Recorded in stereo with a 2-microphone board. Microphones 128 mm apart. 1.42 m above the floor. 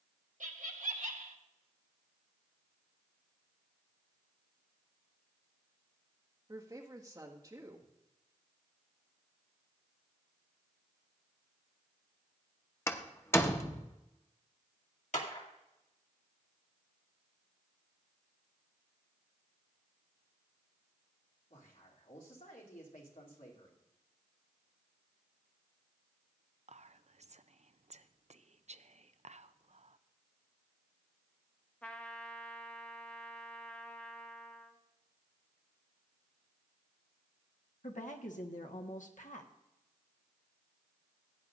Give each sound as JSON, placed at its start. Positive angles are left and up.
{"t": 0.4, "sound": "laughter", "side_deg": -80, "distance_m": 1.5}
{"t": 6.5, "sound": "a woman speaking", "side_deg": -25, "distance_m": 1.8}
{"t": 12.9, "sound": "a door slam", "side_deg": 20, "distance_m": 1.0}
{"t": 15.1, "sound": "a clap", "side_deg": 70, "distance_m": 2.0}
{"t": 21.5, "sound": "a man speaking", "side_deg": 85, "distance_m": 3.0}
{"t": 26.7, "sound": "whispering", "side_deg": -60, "distance_m": 0.5}
{"t": 31.8, "sound": "a trumpet", "side_deg": 10, "distance_m": 1.5}
{"t": 37.8, "sound": "a woman speaking", "side_deg": 85, "distance_m": 1.5}